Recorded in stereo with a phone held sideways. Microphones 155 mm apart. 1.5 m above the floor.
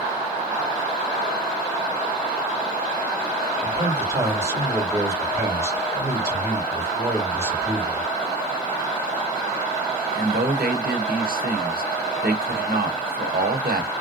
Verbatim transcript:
From time to time, similar bills to pass, only to meet with royal disapproval. And though they did these things, they could not, for all that,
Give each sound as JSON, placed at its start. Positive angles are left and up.
{"t": 3.6, "sound": "a man speaking", "side_deg": -20, "distance_m": 2.5}
{"t": 10.2, "sound": "a man speaking", "side_deg": -75, "distance_m": 1.1}